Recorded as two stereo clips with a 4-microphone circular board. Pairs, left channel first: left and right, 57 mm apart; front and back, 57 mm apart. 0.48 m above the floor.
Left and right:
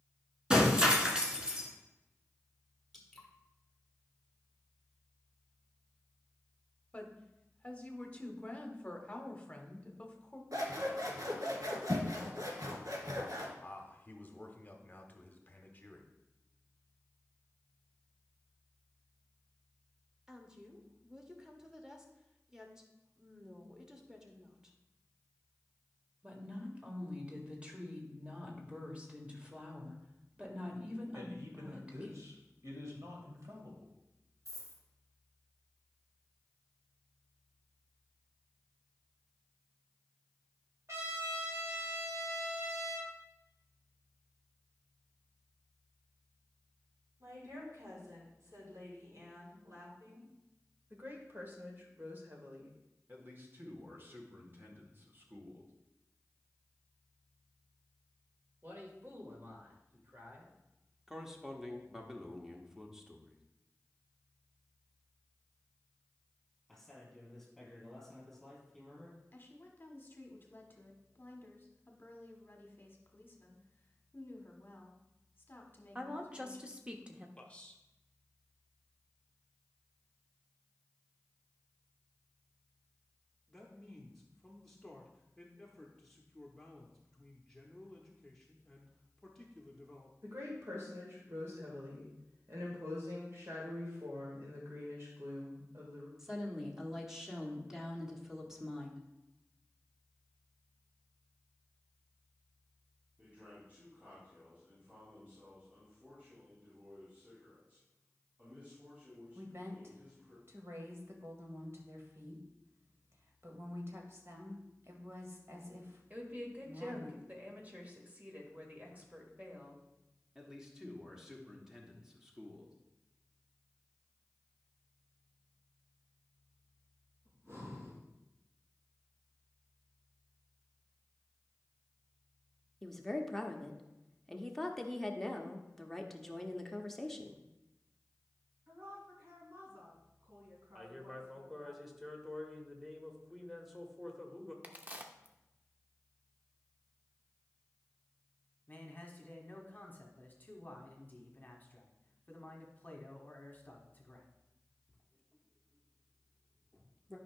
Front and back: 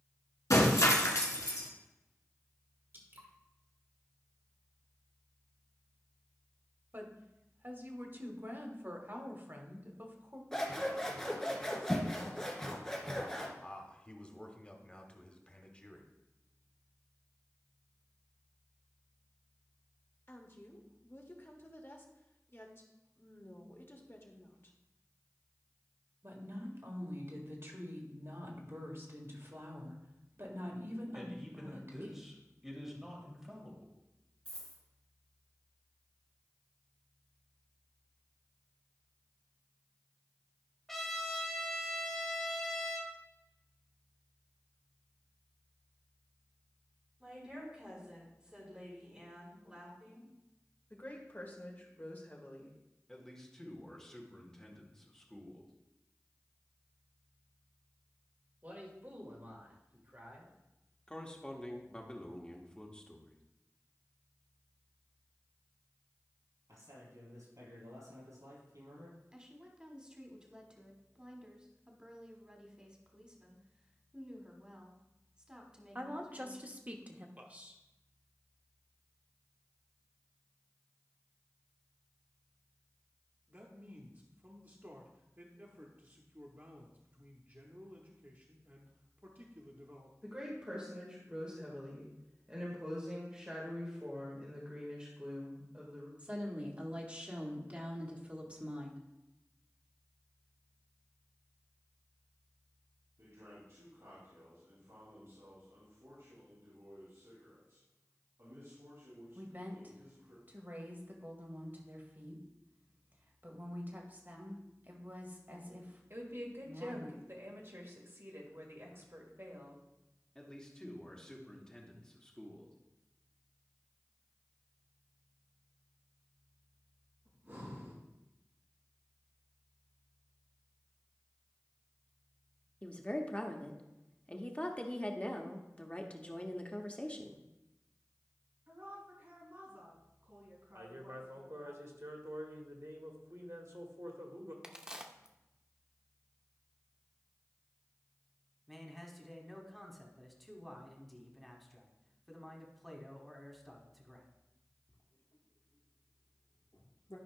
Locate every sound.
0.5 s breaking glass: 15° right, 1.6 m
2.9 s dripping: 175° left, 1.5 m
6.9 s a woman speaking: 150° left, 1.2 m
10.5 s scissors: 80° right, 1.7 m
13.6 s a man speaking: 55° left, 1.1 m
20.3 s a woman speaking: 15° right, 1.3 m
26.2 s a woman speaking: 155° right, 1.8 m
31.1 s a man speaking: 95° right, 2.5 m
34.5 s a dropped coin: 70° right, 3 m
40.9 s a trumpet: 85° right, 2.0 m
47.2 s a woman speaking: 105° right, 4.5 m
50.9 s a woman speaking: 45° right, 1.7 m
53.1 s a man speaking: 75° right, 1.7 m
58.6 s a man speaking: 130° right, 2 m
61.1 s a man speaking: 20° right, 1.0 m
66.7 s a man speaking: 175° left, 4.5 m
69.3 s a woman speaking: 110° left, 1.0 m
76.0 s a woman speaking: 145° right, 1.0 m
77.4 s a man speaking: 140° left, 1.1 m
83.5 s a man speaking: 165° left, 0.9 m
90.2 s a woman speaking: 110° right, 1.7 m
96.2 s a woman speaking: 165° right, 1.4 m
103.2 s a man speaking: 155° right, 3.5 m
109.3 s a woman speaking: 125° right, 1.8 m
116.1 s a woman speaking: 150° right, 1.5 m
120.3 s a man speaking: 30° right, 1.3 m
127.2 s breathing: 135° right, 4 m
132.8 s a woman speaking: 15° left, 0.8 m
138.7 s a woman speaking: 135° right, 3.5 m
140.8 s a man speaking: straight behind, 1.3 m
144.6 s a crack: 115° right, 0.7 m
148.7 s a man speaking: 85° left, 1.2 m
154.9 s writing: 5° left, 1.3 m